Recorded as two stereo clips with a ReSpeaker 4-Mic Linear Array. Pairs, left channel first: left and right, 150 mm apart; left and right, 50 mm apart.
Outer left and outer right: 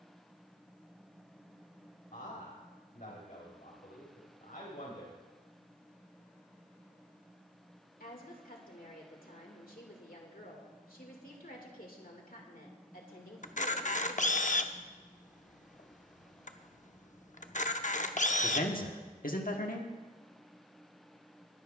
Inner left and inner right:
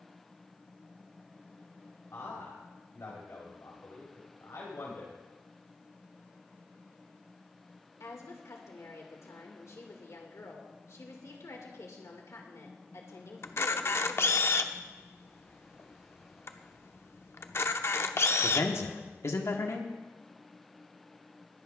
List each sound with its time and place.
2.1 s a man speaking: 70° left (ahead or behind), 5 m
8.0 s a woman speaking: 75° left (ahead or behind), 2 m
13.4 s a camera shutter: 55° left (ahead or behind), 0.6 m
18.4 s a man speaking: 70° left (ahead or behind), 1.4 m